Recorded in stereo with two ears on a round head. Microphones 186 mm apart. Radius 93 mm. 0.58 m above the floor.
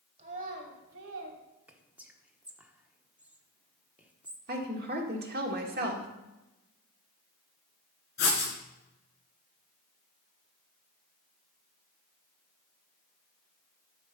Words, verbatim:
I can hardly tell myself.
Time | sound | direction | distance
0.2 | a child speaking | 30° right (ahead or behind) | 1.5 m
1.7 | whispering | 5° right (ahead or behind) | 1.2 m
4.5 | a woman speaking | 50° right (ahead or behind) | 1.7 m
8.2 | writing | 50° left (ahead or behind) | 6 m